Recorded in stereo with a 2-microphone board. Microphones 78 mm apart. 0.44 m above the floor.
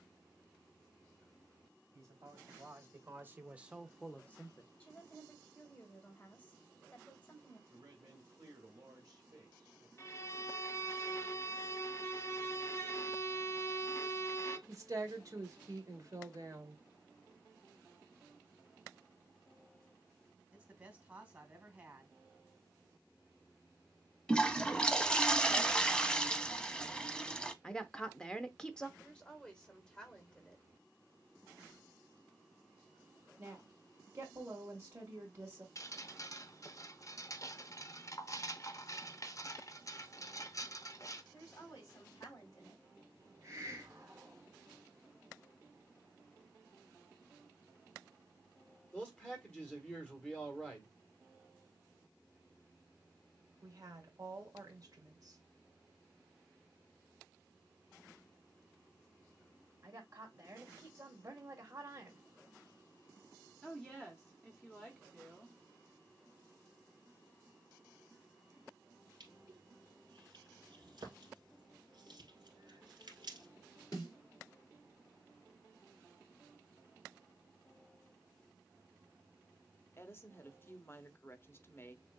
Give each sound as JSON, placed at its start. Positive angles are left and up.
{"t": 1.9, "sound": "a man speaking", "side_deg": -40, "distance_m": 2.5}
{"t": 4.8, "sound": "a woman speaking", "side_deg": 20, "distance_m": 2.5}
{"t": 7.7, "sound": "a man speaking", "side_deg": -50, "distance_m": 1.9}
{"t": 10.0, "sound": "a violin", "side_deg": 40, "distance_m": 1.0}
{"t": 14.7, "sound": "a woman speaking", "side_deg": -45, "distance_m": 1.6}
{"t": 20.5, "sound": "a man speaking", "side_deg": -25, "distance_m": 2.5}
{"t": 24.3, "sound": "a toilet flushing", "side_deg": 15, "distance_m": 0.7}
{"t": 27.6, "sound": "a woman speaking", "side_deg": 10, "distance_m": 0.8}
{"t": 29.0, "sound": "a woman speaking", "side_deg": 10, "distance_m": 1.8}
{"t": 33.4, "sound": "a woman speaking", "side_deg": -35, "distance_m": 2.5}
{"t": 35.8, "sound": "dripping", "side_deg": 40, "distance_m": 0.8}
{"t": 41.3, "sound": "a woman speaking", "side_deg": 45, "distance_m": 3.0}
{"t": 43.2, "sound": "a hiss", "side_deg": -40, "distance_m": 1.6}
{"t": 48.9, "sound": "a man speaking", "side_deg": 15, "distance_m": 1.7}
{"t": 53.6, "sound": "a woman speaking", "side_deg": -50, "distance_m": 2.0}
{"t": 59.8, "sound": "a woman speaking", "side_deg": -35, "distance_m": 2.5}
{"t": 63.6, "sound": "a woman speaking", "side_deg": -5, "distance_m": 1.2}
{"t": 69.2, "sound": "crushing", "side_deg": -65, "distance_m": 2.0}
{"t": 73.9, "sound": "a snare drum", "side_deg": 50, "distance_m": 3.0}
{"t": 80.0, "sound": "a woman speaking", "side_deg": 30, "distance_m": 0.9}